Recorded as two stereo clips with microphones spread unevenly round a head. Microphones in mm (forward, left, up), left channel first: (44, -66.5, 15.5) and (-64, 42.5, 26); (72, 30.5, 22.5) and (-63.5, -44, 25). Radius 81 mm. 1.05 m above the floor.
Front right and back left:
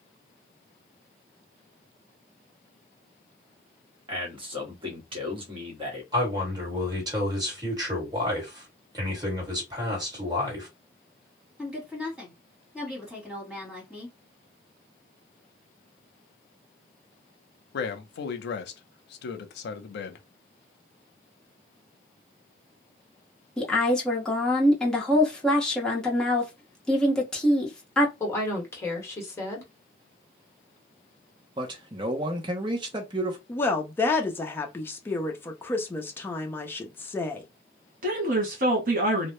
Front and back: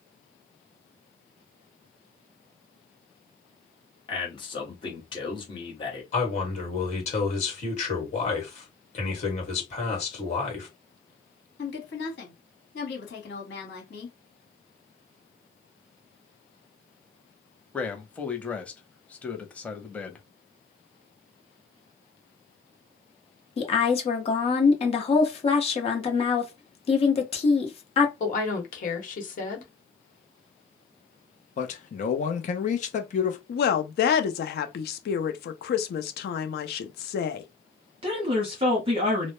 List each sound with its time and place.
4.1 s a man speaking: 80° left, 1.2 m
6.1 s a man speaking: 70° left, 1.4 m
11.6 s a woman speaking: 50° left, 1.3 m
17.7 s a man speaking: 55° right, 0.6 m
23.6 s a woman speaking: 35° left, 0.8 m
28.2 s a woman speaking: 25° left, 1.0 m
31.6 s a man speaking: 70° left, 0.5 m
33.5 s a woman speaking: 30° left, 0.5 m
38.0 s a woman speaking: 155° left, 0.8 m